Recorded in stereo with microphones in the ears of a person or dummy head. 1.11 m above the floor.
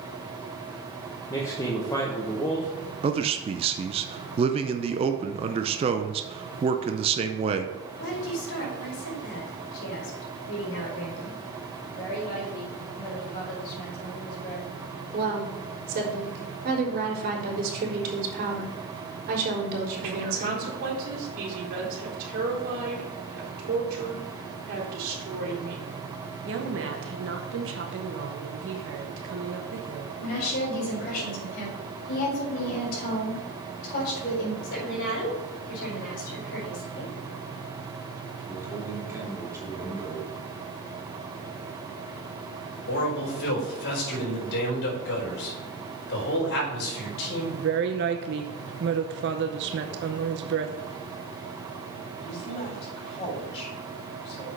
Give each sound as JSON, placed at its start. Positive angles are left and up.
{"t": 1.3, "sound": "a man speaking", "side_deg": 20, "distance_m": 1.2}
{"t": 3.0, "sound": "a man speaking", "side_deg": -30, "distance_m": 0.6}
{"t": 8.0, "sound": "a woman speaking", "side_deg": 70, "distance_m": 4.5}
{"t": 11.9, "sound": "a woman speaking", "side_deg": 30, "distance_m": 4.5}
{"t": 15.1, "sound": "a woman speaking", "side_deg": -55, "distance_m": 3.5}
{"t": 20.0, "sound": "a woman speaking", "side_deg": -55, "distance_m": 3.5}
{"t": 26.4, "sound": "a woman speaking", "side_deg": -60, "distance_m": 1.3}
{"t": 30.2, "sound": "a woman speaking", "side_deg": 45, "distance_m": 4.5}
{"t": 34.6, "sound": "a woman speaking", "side_deg": 75, "distance_m": 5.0}
{"t": 38.4, "sound": "a man speaking", "side_deg": -15, "distance_m": 3.0}
{"t": 42.9, "sound": "a man speaking", "side_deg": 65, "distance_m": 5.0}
{"t": 47.5, "sound": "a woman speaking", "side_deg": -55, "distance_m": 0.6}
{"t": 52.2, "sound": "a woman speaking", "side_deg": 35, "distance_m": 5.0}